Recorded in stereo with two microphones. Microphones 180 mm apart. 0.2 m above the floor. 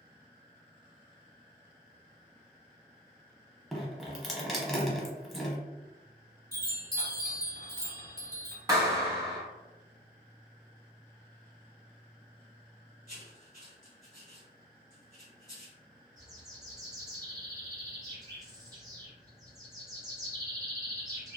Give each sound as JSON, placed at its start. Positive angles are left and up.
{"t": 3.7, "sound": "dripping", "side_deg": 0, "distance_m": 0.7}
{"t": 6.5, "sound": "a chime", "side_deg": -60, "distance_m": 1.2}
{"t": 8.7, "sound": "a clap", "side_deg": -20, "distance_m": 1.0}
{"t": 13.1, "sound": "writing", "side_deg": 50, "distance_m": 1.3}
{"t": 16.2, "sound": "a bird", "side_deg": -20, "distance_m": 1.3}